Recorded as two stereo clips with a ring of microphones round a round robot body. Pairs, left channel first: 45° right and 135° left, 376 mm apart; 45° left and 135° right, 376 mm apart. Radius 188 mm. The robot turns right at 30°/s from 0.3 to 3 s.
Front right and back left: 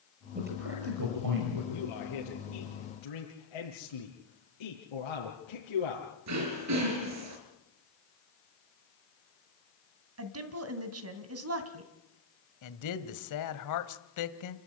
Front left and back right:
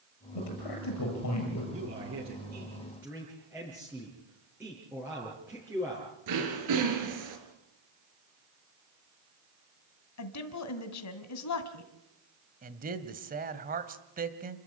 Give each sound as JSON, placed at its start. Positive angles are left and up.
{"t": 0.3, "sound": "a man speaking", "azimuth_deg": 70, "distance_m": 7.0}
{"t": 1.7, "sound": "a man speaking", "azimuth_deg": -90, "distance_m": 6.5}
{"t": 6.3, "sound": "throat clearing", "azimuth_deg": -175, "distance_m": 4.0}
{"t": 10.2, "sound": "a woman speaking", "azimuth_deg": 85, "distance_m": 2.5}
{"t": 12.6, "sound": "a man speaking", "azimuth_deg": -70, "distance_m": 1.8}